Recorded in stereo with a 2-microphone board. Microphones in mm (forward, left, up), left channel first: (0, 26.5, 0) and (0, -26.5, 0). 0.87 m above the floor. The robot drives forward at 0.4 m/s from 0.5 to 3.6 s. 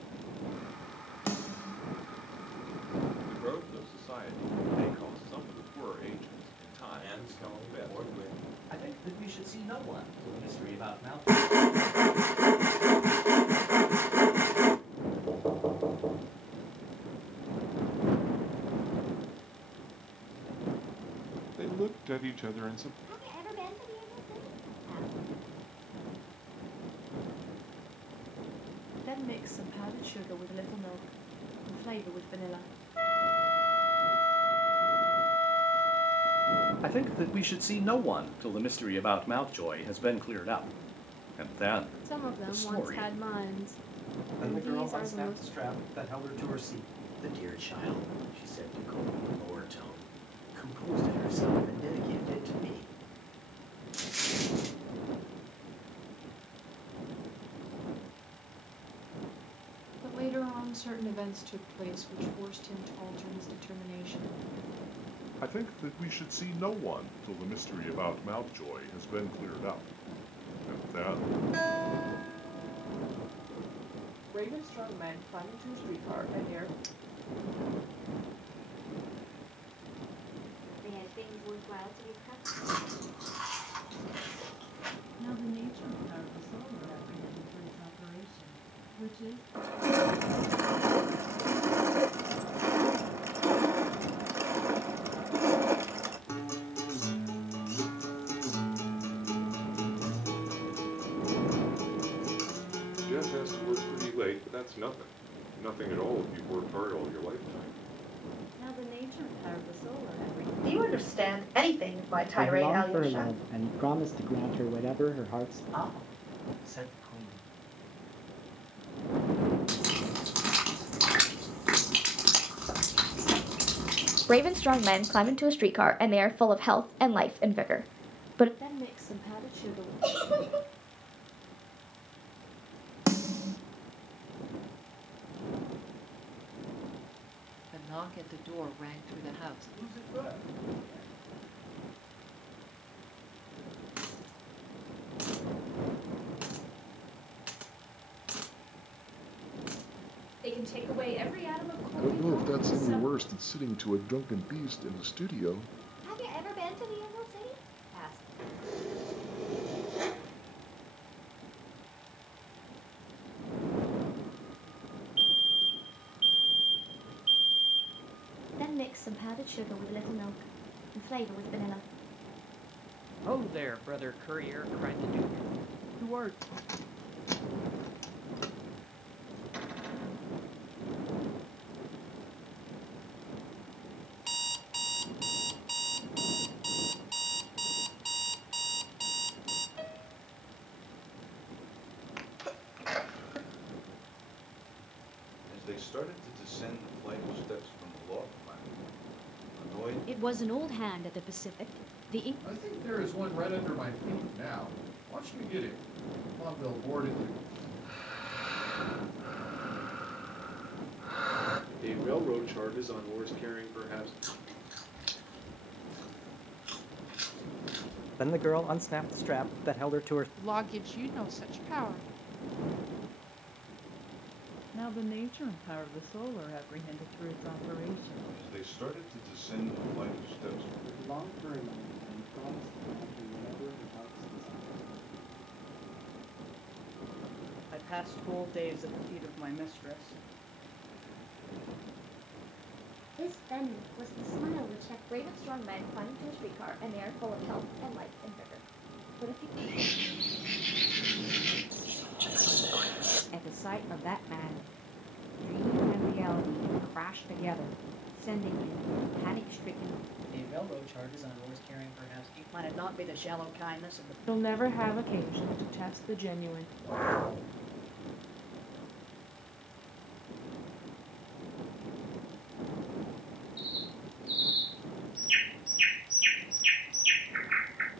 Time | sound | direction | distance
1.3 | a snare drum | 45° left (ahead or behind) | 1.2 m
3.3 | a man speaking | 15° left (ahead or behind) | 1.9 m
7.0 | a man speaking | 5° right (ahead or behind) | 5.5 m
8.7 | a man speaking | 35° right (ahead or behind) | 3 m
11.3 | sawing | 50° right (ahead or behind) | 0.6 m
15.0 | knocking | 5° left (ahead or behind) | 3 m
21.6 | a man speaking | 20° right (ahead or behind) | 0.9 m
23.1 | a woman speaking | 30° right (ahead or behind) | 2.5 m
29.1 | a woman speaking | 45° left (ahead or behind) | 1.4 m
33.0 | a flute | 50° left (ahead or behind) | 0.6 m
36.8 | a man speaking | 45° left (ahead or behind) | 1.2 m
42.0 | a woman speaking | 50° left (ahead or behind) | 0.8 m
44.4 | a man speaking | 10° right (ahead or behind) | 5.5 m
47.2 | a man speaking | centre (ahead or behind) | 5.5 m
53.9 | an explosion | centre (ahead or behind) | 0.9 m
60.0 | a woman speaking | 15° right (ahead or behind) | 2 m
65.4 | a man speaking | 55° left (ahead or behind) | 0.9 m
71.5 | a guitar | 25° right (ahead or behind) | 3.5 m
74.3 | a woman speaking | 75° right (ahead or behind) | 1.3 m
76.8 | a clink | 5° right (ahead or behind) | 1.0 m
80.8 | a woman speaking | 40° left (ahead or behind) | 2.5 m
82.5 | chewing | 5° left (ahead or behind) | 4.5 m
85.2 | a woman speaking | 5° left (ahead or behind) | 5.5 m
89.5 | crushing | 60° right (ahead or behind) | 0.6 m
96.3 | a guitar | 60° left (ahead or behind) | 1.4 m
103.1 | a man speaking | 30° right (ahead or behind) | 2.5 m
108.6 | a woman speaking | 40° right (ahead or behind) | 1.8 m
110.7 | a woman speaking | 20° right (ahead or behind) | 5.5 m
112.4 | a man speaking | 15° left (ahead or behind) | 0.6 m
115.7 | a woman speaking | 5° left (ahead or behind) | 5.5 m
119.7 | dripping | 20° right (ahead or behind) | 3 m
124.3 | a woman speaking | 25° right (ahead or behind) | 0.7 m
128.6 | a woman speaking | 60° left (ahead or behind) | 1.5 m
130.0 | a giggle | 15° right (ahead or behind) | 5 m
133.1 | a snare drum | 70° right (ahead or behind) | 0.9 m
137.7 | a woman speaking | 10° right (ahead or behind) | 0.9 m
139.8 | a man speaking | 10° right (ahead or behind) | 4.5 m
144.0 | a dropped coin | 30° right (ahead or behind) | 1.4 m
150.4 | a woman speaking | 10° left (ahead or behind) | 5 m
152.0 | a man speaking | 20° left (ahead or behind) | 0.6 m
156.0 | a woman speaking | 5° left (ahead or behind) | 2.5 m
158.4 | keys jangling | 10° right (ahead or behind) | 2.5 m
165.2 | a fire alarm | 15° right (ahead or behind) | 2.5 m
168.6 | a woman speaking | 40° left (ahead or behind) | 1.5 m
173.2 | a man speaking | 20° right (ahead or behind) | 0.7 m
176.4 | keys jangling | 75° left (ahead or behind) | 0.5 m
179.5 | a cupboard door | 20° right (ahead or behind) | 6 m
184.2 | an alarm clock | 5° left (ahead or behind) | 0.7 m
189.8 | a piano | 30° right (ahead or behind) | 3.5 m
192.2 | a sneeze | 5° right (ahead or behind) | 1.2 m
195.5 | a man speaking | 15° left (ahead or behind) | 3 m
200.1 | a woman speaking | 15° left (ahead or behind) | 0.7 m
202.4 | a man speaking | 10° right (ahead or behind) | 4.5 m
207.5 | breathing | 15° left (ahead or behind) | 1.7 m
211.7 | a man speaking | 30° right (ahead or behind) | 3 m
214.2 | chewing | 25° right (ahead or behind) | 2.5 m
218.2 | a man speaking | 45° left (ahead or behind) | 0.6 m
220.4 | a woman speaking | 5° left (ahead or behind) | 0.5 m
224.7 | a woman speaking | 40° left (ahead or behind) | 0.8 m
228.3 | a man speaking | 20° right (ahead or behind) | 5 m
230.8 | a man speaking | 20° left (ahead or behind) | 1.9 m
237.7 | a man speaking | 10° right (ahead or behind) | 0.7 m
243.2 | a woman speaking | 50° right (ahead or behind) | 1.6 m
245.1 | a woman speaking | 25° right (ahead or behind) | 1.1 m
249.6 | a bird | 20° left (ahead or behind) | 3 m
251.7 | whispering | 40° right (ahead or behind) | 0.8 m
253.3 | a woman speaking | 40° left (ahead or behind) | 0.7 m
260.2 | a man speaking | 10° right (ahead or behind) | 4 m
262.5 | a man speaking | 30° right (ahead or behind) | 1.5 m
264.3 | a woman speaking | 45° left (ahead or behind) | 1.1 m
266.8 | a whoosh | 35° left (ahead or behind) | 1.8 m
273.6 | a bird | 20° right (ahead or behind) | 3.5 m